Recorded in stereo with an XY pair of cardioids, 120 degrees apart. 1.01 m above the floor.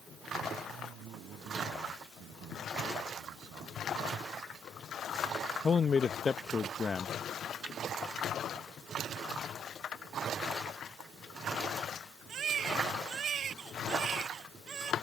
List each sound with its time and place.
0.7 s a man speaking: 65° right
5.6 s a man speaking: 30° left
12.3 s a baby crying: 45° right